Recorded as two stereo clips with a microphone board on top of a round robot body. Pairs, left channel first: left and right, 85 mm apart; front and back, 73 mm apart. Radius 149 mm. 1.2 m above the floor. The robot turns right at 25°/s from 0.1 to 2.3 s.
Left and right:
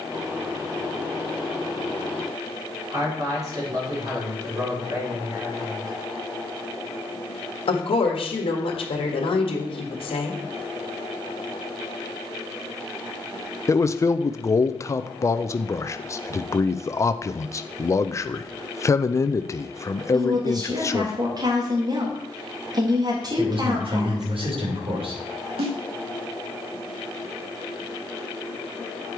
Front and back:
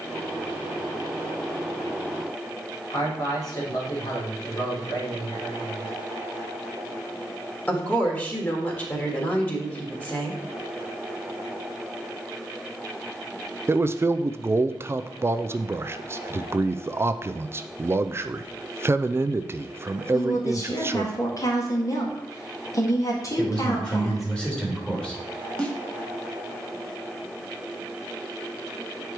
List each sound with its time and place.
2.9 s a man speaking: 40° right, 4 m
7.7 s a woman speaking: 70° left, 1.6 m
13.7 s a man speaking: 135° left, 0.6 m
20.1 s a woman speaking: 45° right, 1.8 m
23.4 s a man speaking: 80° right, 3 m
25.6 s a snare drum: 75° right, 1.1 m